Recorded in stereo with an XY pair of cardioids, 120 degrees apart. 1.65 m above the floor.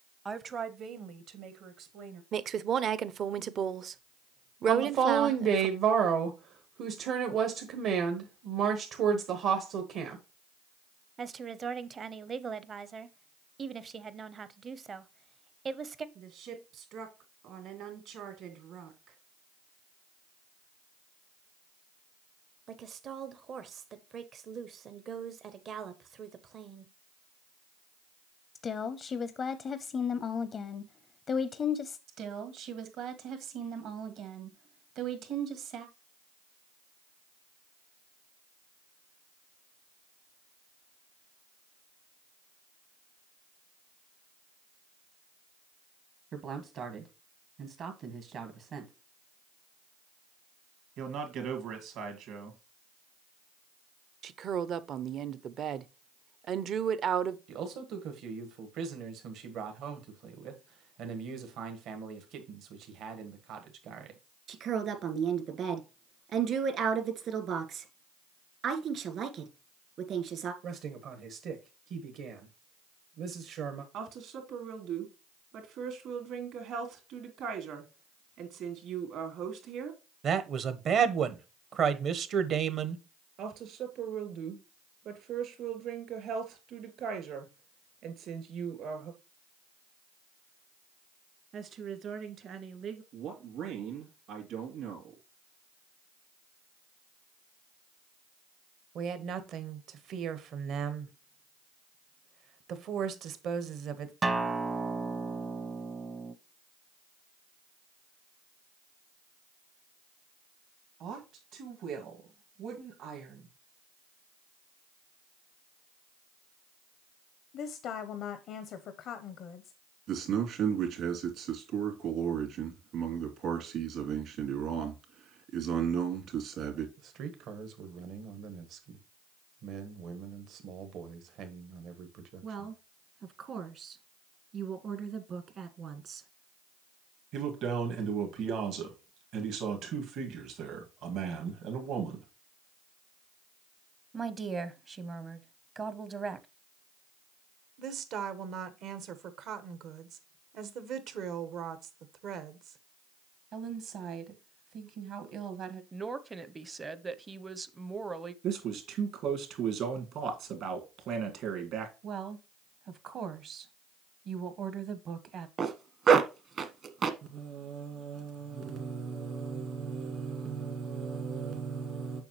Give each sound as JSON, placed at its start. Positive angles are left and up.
{"t": 0.2, "sound": "a woman speaking", "azimuth_deg": -20, "distance_m": 0.7}
{"t": 2.3, "sound": "a woman speaking", "azimuth_deg": -45, "distance_m": 0.6}
{"t": 4.7, "sound": "a woman speaking", "azimuth_deg": -65, "distance_m": 1.2}
{"t": 11.2, "sound": "a woman speaking", "azimuth_deg": -35, "distance_m": 0.7}
{"t": 16.1, "sound": "a woman speaking", "azimuth_deg": -70, "distance_m": 2.5}
{"t": 22.7, "sound": "a woman speaking", "azimuth_deg": -45, "distance_m": 0.7}
{"t": 28.6, "sound": "a woman speaking", "azimuth_deg": 40, "distance_m": 0.6}
{"t": 32.1, "sound": "a woman speaking", "azimuth_deg": -70, "distance_m": 1.8}
{"t": 46.3, "sound": "a man speaking", "azimuth_deg": -55, "distance_m": 1.3}
{"t": 51.0, "sound": "a man speaking", "azimuth_deg": -70, "distance_m": 2.0}
{"t": 54.2, "sound": "a woman speaking", "azimuth_deg": -50, "distance_m": 0.6}
{"t": 57.5, "sound": "a man speaking", "azimuth_deg": -65, "distance_m": 1.4}
{"t": 64.5, "sound": "a woman speaking", "azimuth_deg": -55, "distance_m": 1.6}
{"t": 70.6, "sound": "a man speaking", "azimuth_deg": -70, "distance_m": 1.4}
{"t": 73.9, "sound": "a woman speaking", "azimuth_deg": -70, "distance_m": 2.5}
{"t": 80.2, "sound": "a man speaking", "azimuth_deg": -55, "distance_m": 1.0}
{"t": 83.4, "sound": "a woman speaking", "azimuth_deg": -65, "distance_m": 3.0}
{"t": 91.5, "sound": "a woman speaking", "azimuth_deg": -50, "distance_m": 1.5}
{"t": 93.1, "sound": "a man speaking", "azimuth_deg": -65, "distance_m": 2.5}
{"t": 99.0, "sound": "a woman speaking", "azimuth_deg": -60, "distance_m": 1.0}
{"t": 104.2, "sound": "a guitar", "azimuth_deg": -25, "distance_m": 0.7}
{"t": 111.0, "sound": "a woman speaking", "azimuth_deg": -70, "distance_m": 1.9}
{"t": 117.5, "sound": "a woman speaking", "azimuth_deg": 65, "distance_m": 0.7}
{"t": 120.1, "sound": "a man speaking", "azimuth_deg": -65, "distance_m": 2.5}
{"t": 127.0, "sound": "a man speaking", "azimuth_deg": -65, "distance_m": 1.3}
{"t": 132.4, "sound": "a woman speaking", "azimuth_deg": -45, "distance_m": 1.3}
{"t": 137.3, "sound": "a man speaking", "azimuth_deg": -70, "distance_m": 1.9}
{"t": 144.1, "sound": "a woman speaking", "azimuth_deg": -30, "distance_m": 0.7}
{"t": 147.8, "sound": "a woman speaking", "azimuth_deg": -70, "distance_m": 1.1}
{"t": 153.5, "sound": "a woman speaking", "azimuth_deg": -65, "distance_m": 1.5}
{"t": 155.9, "sound": "a woman speaking", "azimuth_deg": -20, "distance_m": 0.7}
{"t": 158.4, "sound": "a man speaking", "azimuth_deg": -65, "distance_m": 2.0}
{"t": 162.0, "sound": "a woman speaking", "azimuth_deg": -55, "distance_m": 1.1}
{"t": 165.6, "sound": "a zipper", "azimuth_deg": -40, "distance_m": 1.0}
{"t": 167.2, "sound": "singing", "azimuth_deg": -60, "distance_m": 1.8}